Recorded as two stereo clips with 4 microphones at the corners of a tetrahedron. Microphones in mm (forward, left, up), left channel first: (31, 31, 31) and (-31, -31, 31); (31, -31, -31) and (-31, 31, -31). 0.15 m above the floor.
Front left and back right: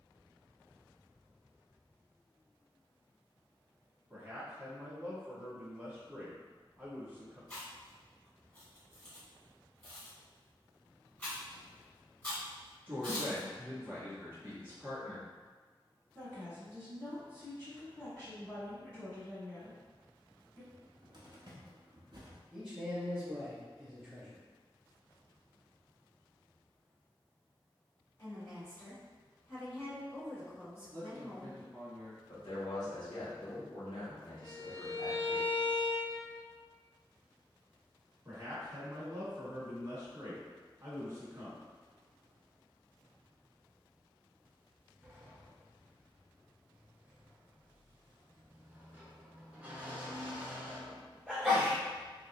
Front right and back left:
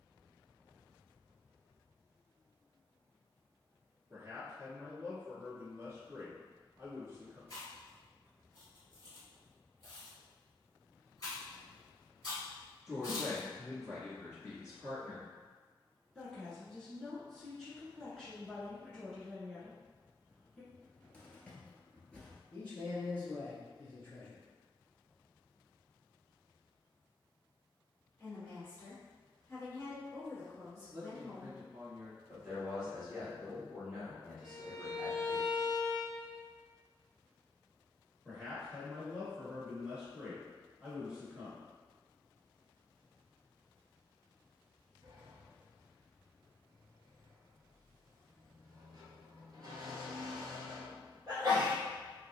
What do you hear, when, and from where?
4.1 s a man speaking: 165° left, 1.3 m
7.5 s chewing: 20° right, 1.8 m
12.9 s a woman speaking: 90° right, 1.6 m
16.1 s a woman speaking: 35° left, 1.2 m
20.7 s a cupboard door: 120° right, 0.9 m
22.5 s a man speaking: 45° right, 1.1 m
28.2 s a woman speaking: straight ahead, 1.9 m
30.9 s a man speaking: 70° left, 1.2 m
32.3 s a man speaking: 55° left, 1.9 m
34.4 s a violin: 50° left, 1.2 m
38.2 s a man speaking: 150° right, 1.6 m
45.0 s a sliding door: 155° left, 0.9 m
51.3 s a sneeze: 130° left, 1.3 m